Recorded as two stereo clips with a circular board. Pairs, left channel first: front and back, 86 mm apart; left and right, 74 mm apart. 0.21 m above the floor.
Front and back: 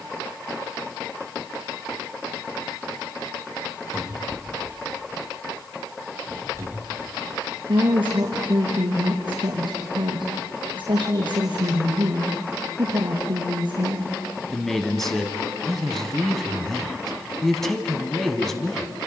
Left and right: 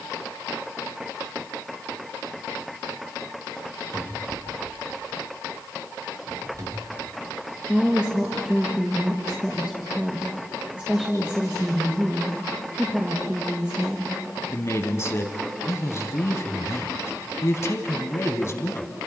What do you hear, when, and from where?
3.9 s a cupboard door: 125° right, 3.5 m
7.7 s a woman speaking: 165° right, 3.5 m
14.5 s a man speaking: 85° left, 1.7 m